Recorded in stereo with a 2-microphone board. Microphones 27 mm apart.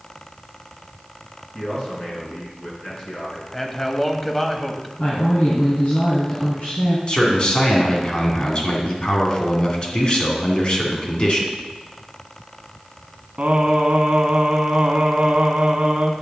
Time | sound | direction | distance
1.5 | a man speaking | 40° left (ahead or behind) | 4 m
3.5 | a man speaking | 15° left (ahead or behind) | 1.2 m
5.0 | a woman speaking | 55° left (ahead or behind) | 2.5 m
7.1 | a man speaking | 40° left (ahead or behind) | 2.5 m
13.4 | singing | 60° right (ahead or behind) | 1.5 m